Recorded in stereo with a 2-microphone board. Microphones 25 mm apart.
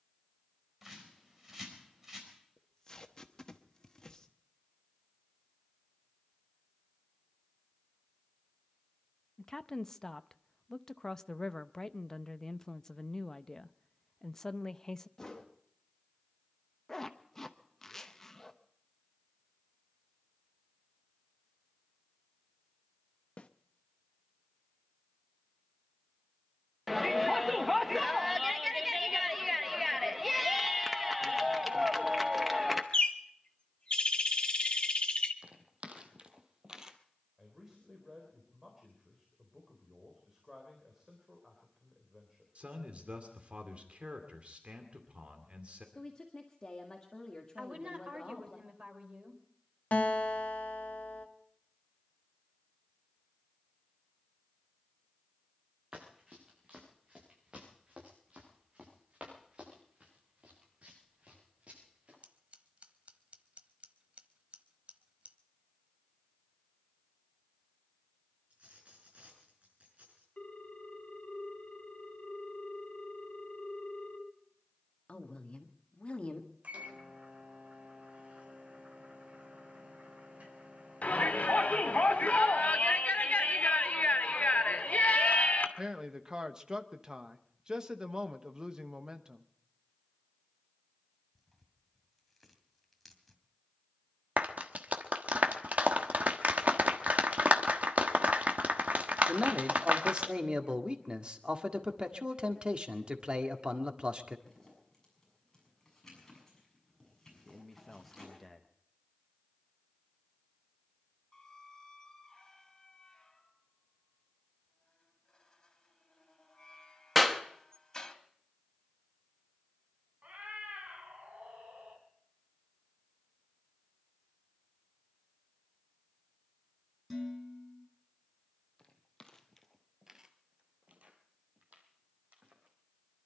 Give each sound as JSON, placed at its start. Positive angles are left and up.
{"t": 0.8, "sound": "a bird", "side_deg": -10, "distance_m": 5.0}
{"t": 2.6, "sound": "tape being pulled", "side_deg": 25, "distance_m": 1.1}
{"t": 9.4, "sound": "a woman speaking", "side_deg": 20, "distance_m": 0.6}
{"t": 15.2, "sound": "a whoosh", "side_deg": 20, "distance_m": 1.7}
{"t": 16.9, "sound": "a zipper", "side_deg": 10, "distance_m": 0.9}
{"t": 23.4, "sound": "a snare drum", "side_deg": 45, "distance_m": 0.7}
{"t": 26.9, "sound": "a shout", "side_deg": -5, "distance_m": 0.7}
{"t": 32.9, "sound": "a bird", "side_deg": 40, "distance_m": 1.4}
{"t": 35.4, "sound": "footsteps", "side_deg": -50, "distance_m": 2.0}
{"t": 37.4, "sound": "a man speaking", "side_deg": -15, "distance_m": 3.5}
{"t": 42.5, "sound": "a man speaking", "side_deg": -50, "distance_m": 2.5}
{"t": 46.0, "sound": "a woman speaking", "side_deg": 30, "distance_m": 1.9}
{"t": 47.6, "sound": "a woman speaking", "side_deg": -55, "distance_m": 3.0}
{"t": 49.9, "sound": "a guitar", "side_deg": 60, "distance_m": 1.4}
{"t": 55.9, "sound": "running footsteps", "side_deg": -25, "distance_m": 5.0}
{"t": 62.2, "sound": "scissors", "side_deg": -50, "distance_m": 1.0}
{"t": 68.5, "sound": "a dropped coin", "side_deg": -55, "distance_m": 6.5}
{"t": 70.4, "sound": "a ringtone", "side_deg": 60, "distance_m": 3.0}
{"t": 75.1, "sound": "a woman speaking", "side_deg": 50, "distance_m": 1.5}
{"t": 76.6, "sound": "a microwave", "side_deg": -60, "distance_m": 4.0}
{"t": 81.0, "sound": "a shout", "side_deg": 80, "distance_m": 2.5}
{"t": 85.8, "sound": "a man speaking", "side_deg": -30, "distance_m": 1.0}
{"t": 91.3, "sound": "tearing paper", "side_deg": 5, "distance_m": 2.0}
{"t": 94.4, "sound": "a clap", "side_deg": -75, "distance_m": 1.2}
{"t": 99.3, "sound": "a man speaking", "side_deg": -40, "distance_m": 1.6}
{"t": 104.5, "sound": "a zipper", "side_deg": 15, "distance_m": 7.0}
{"t": 107.5, "sound": "a man speaking", "side_deg": 0, "distance_m": 1.2}
{"t": 111.3, "sound": "a squeak", "side_deg": 25, "distance_m": 1.7}
{"t": 117.2, "sound": "a clap", "side_deg": 0, "distance_m": 1.1}
{"t": 120.2, "sound": "a cat meowing", "side_deg": -65, "distance_m": 3.0}
{"t": 127.1, "sound": "dishes clattering", "side_deg": 0, "distance_m": 5.5}
{"t": 128.8, "sound": "footsteps", "side_deg": 35, "distance_m": 2.5}